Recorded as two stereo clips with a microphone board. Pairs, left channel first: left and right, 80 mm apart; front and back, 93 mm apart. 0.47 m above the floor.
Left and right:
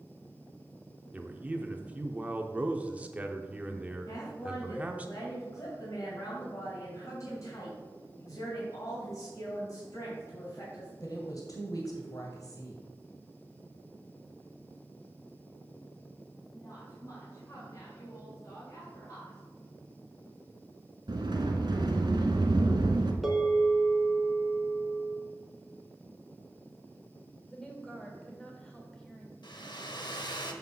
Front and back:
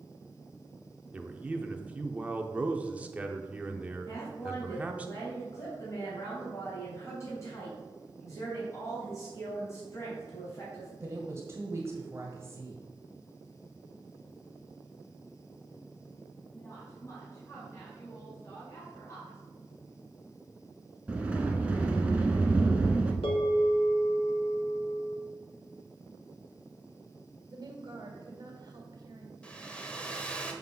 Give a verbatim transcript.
There were even a few wild roses scattered here and there, and perhaps Lanny clipped the man round the body and hugged him tight, exerting all his skill and strength to effect a... But it was two weeks before I could see. Not much. Come now, you old dog, after us. The new guard could not help hearing.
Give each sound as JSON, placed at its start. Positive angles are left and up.
{"t": 1.1, "sound": "a man speaking", "azimuth_deg": -130, "distance_m": 0.7}
{"t": 4.1, "sound": "a woman speaking", "azimuth_deg": 55, "distance_m": 2.5}
{"t": 11.0, "sound": "a woman speaking", "azimuth_deg": 120, "distance_m": 1.6}
{"t": 16.5, "sound": "a woman speaking", "azimuth_deg": 50, "distance_m": 2.0}
{"t": 21.1, "sound": "a sliding door", "azimuth_deg": -105, "distance_m": 1.0}
{"t": 23.2, "sound": "a bell", "azimuth_deg": 0, "distance_m": 1.4}
{"t": 27.5, "sound": "a woman speaking", "azimuth_deg": 170, "distance_m": 1.9}
{"t": 29.4, "sound": "a hair dryer", "azimuth_deg": 80, "distance_m": 0.9}